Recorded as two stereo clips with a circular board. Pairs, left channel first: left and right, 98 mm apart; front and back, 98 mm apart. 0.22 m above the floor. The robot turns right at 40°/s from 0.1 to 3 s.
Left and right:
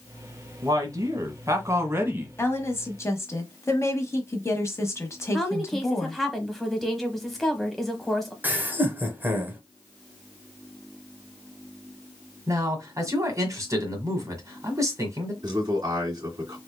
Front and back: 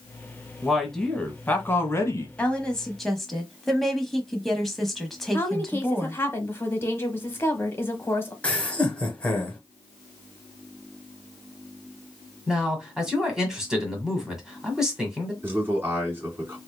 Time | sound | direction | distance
0.6 | a man speaking | 95° right | 1.2 m
2.4 | a woman speaking | 60° left | 1.0 m
5.3 | a woman speaking | 5° left | 1.0 m
8.4 | laughter | 60° right | 1.2 m
12.5 | a man speaking | 100° right | 1.6 m
15.4 | a man speaking | 120° right | 1.9 m